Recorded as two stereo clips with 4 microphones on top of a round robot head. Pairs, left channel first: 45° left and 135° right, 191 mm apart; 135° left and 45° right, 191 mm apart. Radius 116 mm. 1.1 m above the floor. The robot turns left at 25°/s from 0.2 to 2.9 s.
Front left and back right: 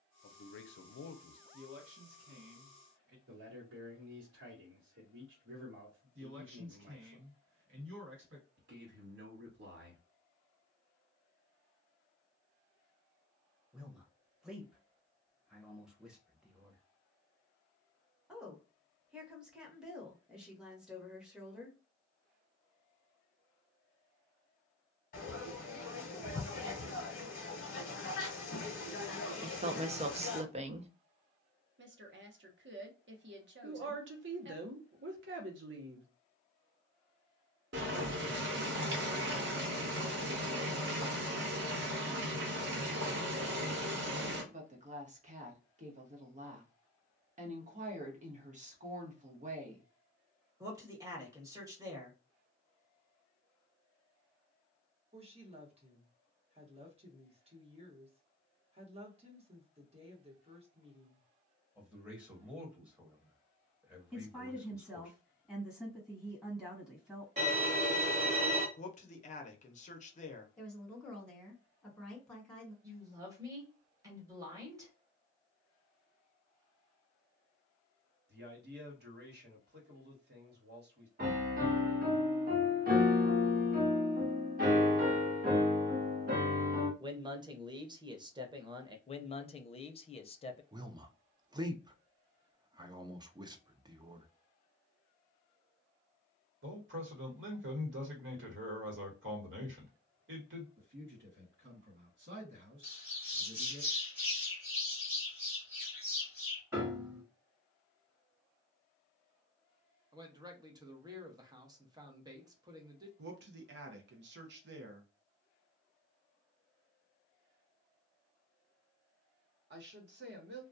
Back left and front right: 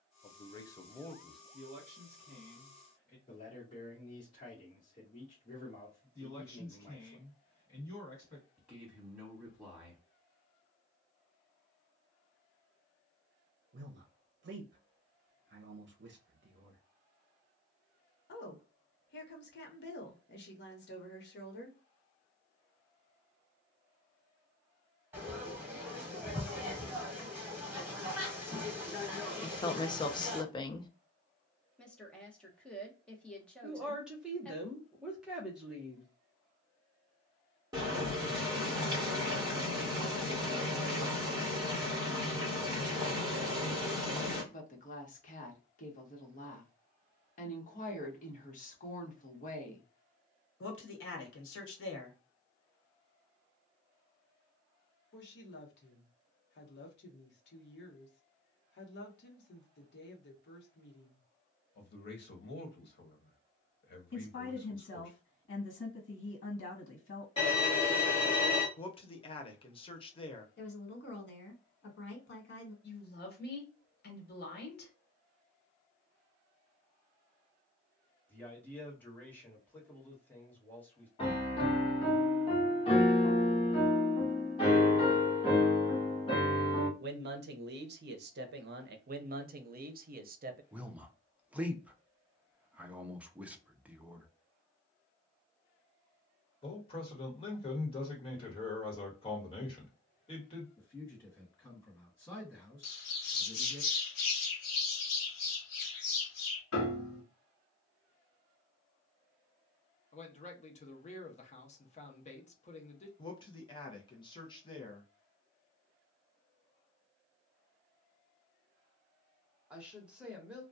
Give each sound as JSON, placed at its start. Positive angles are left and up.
{"t": 0.2, "sound": "a man speaking", "azimuth_deg": 75, "distance_m": 0.5}
{"t": 1.5, "sound": "a man speaking", "azimuth_deg": -110, "distance_m": 0.9}
{"t": 3.3, "sound": "a man speaking", "azimuth_deg": -160, "distance_m": 1.1}
{"t": 6.2, "sound": "a man speaking", "azimuth_deg": -150, "distance_m": 1.5}
{"t": 8.6, "sound": "a man speaking", "azimuth_deg": -135, "distance_m": 1.4}
{"t": 13.7, "sound": "a man speaking", "azimuth_deg": -50, "distance_m": 0.6}
{"t": 18.3, "sound": "a woman speaking", "azimuth_deg": 140, "distance_m": 1.0}
{"t": 25.1, "sound": "frying", "azimuth_deg": 30, "distance_m": 1.1}
{"t": 29.4, "sound": "a woman speaking", "azimuth_deg": -170, "distance_m": 0.5}
{"t": 31.8, "sound": "a woman speaking", "azimuth_deg": -140, "distance_m": 0.9}
{"t": 33.6, "sound": "a woman speaking", "azimuth_deg": -130, "distance_m": 0.8}
{"t": 37.7, "sound": "boiling", "azimuth_deg": -115, "distance_m": 1.0}
{"t": 44.5, "sound": "a woman speaking", "azimuth_deg": 180, "distance_m": 1.0}
{"t": 50.6, "sound": "a man speaking", "azimuth_deg": 150, "distance_m": 1.2}
{"t": 55.1, "sound": "a woman speaking", "azimuth_deg": 165, "distance_m": 0.9}
{"t": 61.8, "sound": "a man speaking", "azimuth_deg": 140, "distance_m": 1.3}
{"t": 64.1, "sound": "a woman speaking", "azimuth_deg": 135, "distance_m": 1.4}
{"t": 67.4, "sound": "a violin", "azimuth_deg": -170, "distance_m": 1.0}
{"t": 68.8, "sound": "a man speaking", "azimuth_deg": 80, "distance_m": 0.7}
{"t": 70.6, "sound": "a woman speaking", "azimuth_deg": 130, "distance_m": 1.3}
{"t": 72.8, "sound": "a woman speaking", "azimuth_deg": 155, "distance_m": 1.3}
{"t": 78.3, "sound": "a man speaking", "azimuth_deg": -145, "distance_m": 1.3}
{"t": 81.2, "sound": "a piano", "azimuth_deg": -165, "distance_m": 1.0}
{"t": 87.0, "sound": "a man speaking", "azimuth_deg": -70, "distance_m": 0.6}
{"t": 89.1, "sound": "a man speaking", "azimuth_deg": -10, "distance_m": 0.6}
{"t": 90.7, "sound": "a man speaking", "azimuth_deg": -115, "distance_m": 0.5}
{"t": 96.6, "sound": "a man speaking", "azimuth_deg": -160, "distance_m": 1.2}
{"t": 100.8, "sound": "a man speaking", "azimuth_deg": -155, "distance_m": 1.7}
{"t": 102.8, "sound": "a bird", "azimuth_deg": 145, "distance_m": 0.9}
{"t": 106.7, "sound": "a piano", "azimuth_deg": 145, "distance_m": 0.9}
{"t": 110.1, "sound": "a man speaking", "azimuth_deg": 165, "distance_m": 0.8}
{"t": 113.2, "sound": "a man speaking", "azimuth_deg": -160, "distance_m": 0.6}
{"t": 119.7, "sound": "a woman speaking", "azimuth_deg": -125, "distance_m": 1.1}